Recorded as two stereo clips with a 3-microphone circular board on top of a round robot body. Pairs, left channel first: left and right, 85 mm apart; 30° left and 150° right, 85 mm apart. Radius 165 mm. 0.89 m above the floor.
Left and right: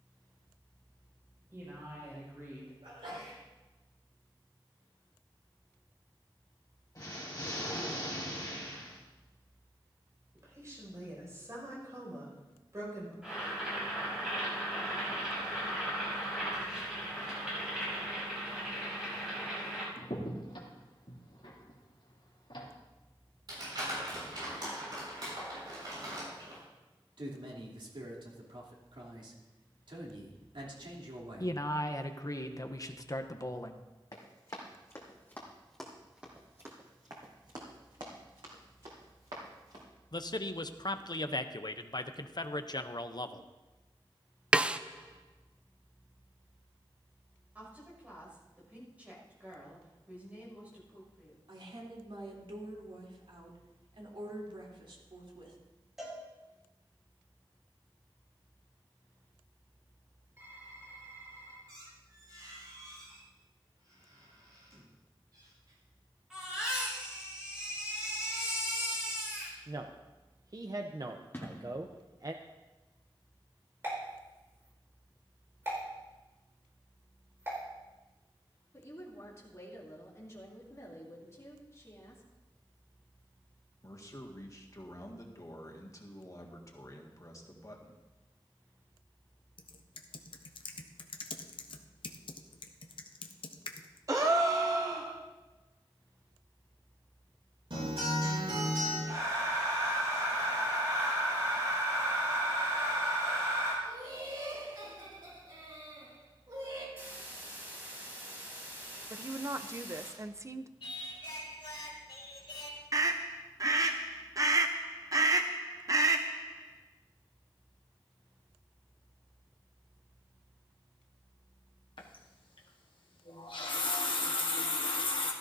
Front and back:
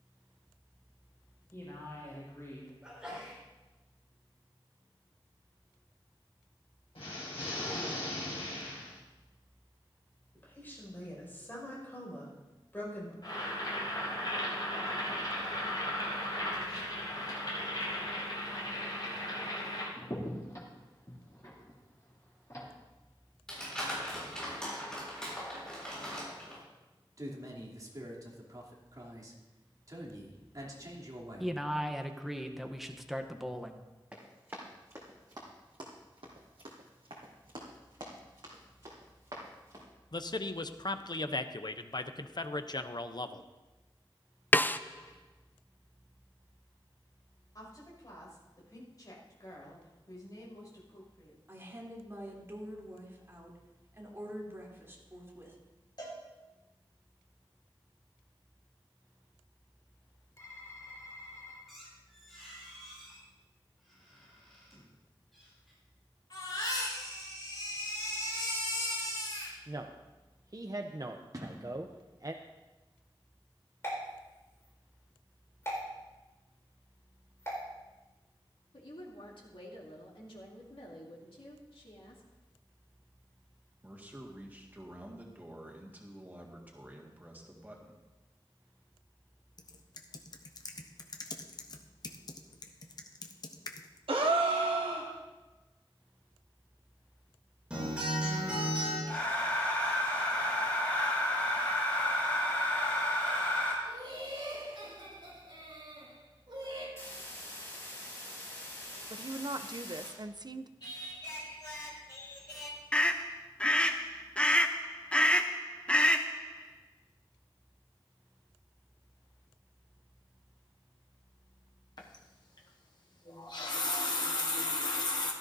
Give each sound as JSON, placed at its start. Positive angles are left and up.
{"t": 1.5, "sound": "a man speaking", "azimuth_deg": -30, "distance_m": 5.0}
{"t": 2.8, "sound": "a sneeze", "azimuth_deg": -70, "distance_m": 5.5}
{"t": 7.0, "sound": "an explosion", "azimuth_deg": 40, "distance_m": 2.5}
{"t": 10.3, "sound": "a woman speaking", "azimuth_deg": -35, "distance_m": 5.5}
{"t": 13.2, "sound": "boiling", "azimuth_deg": -10, "distance_m": 6.5}
{"t": 20.0, "sound": "a crack", "azimuth_deg": 85, "distance_m": 2.5}
{"t": 23.5, "sound": "crumpling", "azimuth_deg": -50, "distance_m": 6.5}
{"t": 27.2, "sound": "a man speaking", "azimuth_deg": -105, "distance_m": 3.0}
{"t": 31.4, "sound": "a man speaking", "azimuth_deg": 120, "distance_m": 0.9}
{"t": 34.1, "sound": "running footsteps", "azimuth_deg": 135, "distance_m": 2.5}
{"t": 40.1, "sound": "a man speaking", "azimuth_deg": 60, "distance_m": 0.8}
{"t": 44.5, "sound": "a snare drum", "azimuth_deg": -25, "distance_m": 0.6}
{"t": 47.5, "sound": "a woman speaking", "azimuth_deg": -15, "distance_m": 5.5}
{"t": 51.5, "sound": "a woman speaking", "azimuth_deg": -90, "distance_m": 3.0}
{"t": 56.0, "sound": "a cowbell", "azimuth_deg": -5, "distance_m": 4.0}
{"t": 60.4, "sound": "typing on a keyboard", "azimuth_deg": -25, "distance_m": 5.0}
{"t": 61.7, "sound": "a squeak", "azimuth_deg": -60, "distance_m": 6.5}
{"t": 66.3, "sound": "a baby crying", "azimuth_deg": -10, "distance_m": 5.5}
{"t": 69.7, "sound": "a man speaking", "azimuth_deg": -120, "distance_m": 0.8}
{"t": 71.3, "sound": "an explosion", "azimuth_deg": 155, "distance_m": 1.2}
{"t": 73.8, "sound": "a pop", "azimuth_deg": -30, "distance_m": 4.5}
{"t": 78.7, "sound": "a woman speaking", "azimuth_deg": 35, "distance_m": 3.0}
{"t": 83.8, "sound": "a man speaking", "azimuth_deg": 140, "distance_m": 1.8}
{"t": 89.6, "sound": "typing on a keyboard", "azimuth_deg": 70, "distance_m": 0.7}
{"t": 94.1, "sound": "a gasp", "azimuth_deg": -140, "distance_m": 1.1}
{"t": 97.7, "sound": "a guitar", "azimuth_deg": -75, "distance_m": 7.5}
{"t": 99.1, "sound": "breathing", "azimuth_deg": -40, "distance_m": 5.0}
{"t": 103.8, "sound": "laughter", "azimuth_deg": -120, "distance_m": 6.5}
{"t": 107.0, "sound": "a hiss", "azimuth_deg": -30, "distance_m": 4.0}
{"t": 109.1, "sound": "a woman speaking", "azimuth_deg": -135, "distance_m": 0.8}
{"t": 110.8, "sound": "singing", "azimuth_deg": 70, "distance_m": 4.0}
{"t": 112.9, "sound": "a scream", "azimuth_deg": -45, "distance_m": 0.8}
{"t": 122.0, "sound": "a running tap", "azimuth_deg": 65, "distance_m": 1.2}